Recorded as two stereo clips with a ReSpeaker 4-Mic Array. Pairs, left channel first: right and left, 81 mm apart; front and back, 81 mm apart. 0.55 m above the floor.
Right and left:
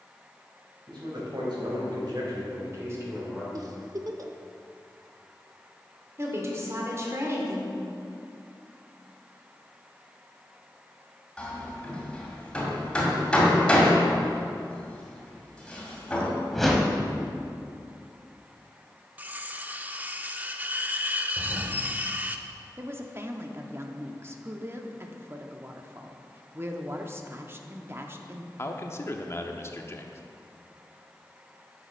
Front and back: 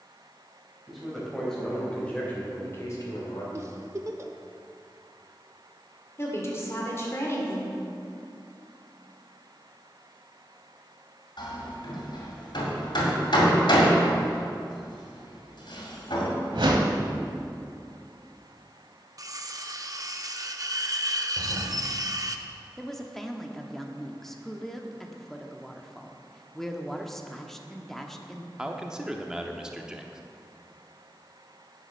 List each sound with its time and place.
0.9 s a man speaking: 95° left, 3.5 m; by 3.4 s 20° left, 2 m
3.5 s a giggle: 130° left, 0.7 m
6.2 s a woman speaking: 45° left, 1.7 m
11.4 s hammering: 10° right, 2 m
16.5 s a whoosh: 175° right, 1.2 m
19.2 s cutlery clinking: 155° left, 0.5 m
21.4 s a toilet flushing: 120° right, 2 m
22.8 s a woman speaking: 80° left, 0.7 m
28.6 s a man speaking: 105° right, 0.7 m